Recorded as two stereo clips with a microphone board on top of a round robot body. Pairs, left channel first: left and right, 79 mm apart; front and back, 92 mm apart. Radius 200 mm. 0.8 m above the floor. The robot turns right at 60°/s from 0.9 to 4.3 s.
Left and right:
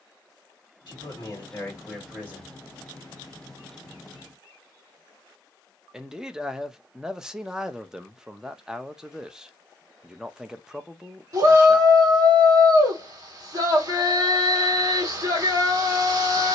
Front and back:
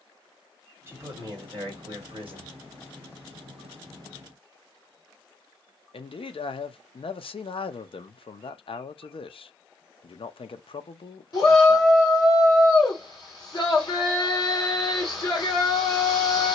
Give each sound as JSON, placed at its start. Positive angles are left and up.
{"t": 0.9, "sound": "a man speaking", "azimuth_deg": 115, "distance_m": 2.5}
{"t": 5.9, "sound": "a man speaking", "azimuth_deg": -10, "distance_m": 0.7}
{"t": 11.3, "sound": "a shout", "azimuth_deg": -45, "distance_m": 2.5}